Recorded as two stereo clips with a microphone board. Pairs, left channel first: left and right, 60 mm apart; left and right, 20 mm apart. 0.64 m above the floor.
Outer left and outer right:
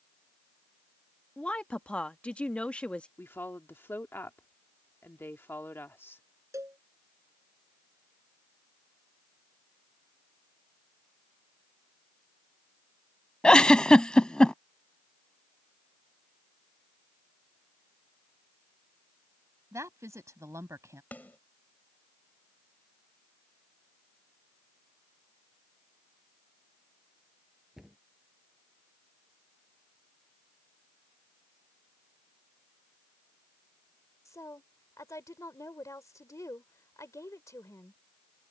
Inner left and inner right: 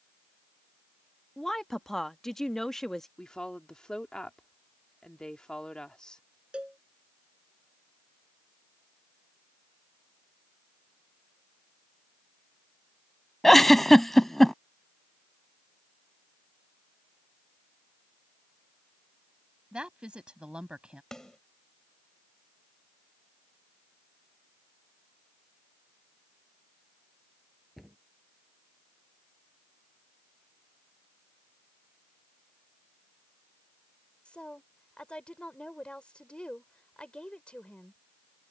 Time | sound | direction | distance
1.4 | a woman speaking | 20° left (ahead or behind) | ?
3.2 | a woman speaking | 40° left (ahead or behind) | ?
6.5 | a cowbell | 60° right (ahead or behind) | ?
13.4 | a giggle | 15° left (ahead or behind) | ?
19.7 | a woman speaking | 60° right (ahead or behind) | ?
21.1 | a snare drum | 30° left (ahead or behind) | ?
27.8 | a cupboard door | 10° right (ahead or behind) | ?
34.2 | a woman speaking | 60° left (ahead or behind) | ?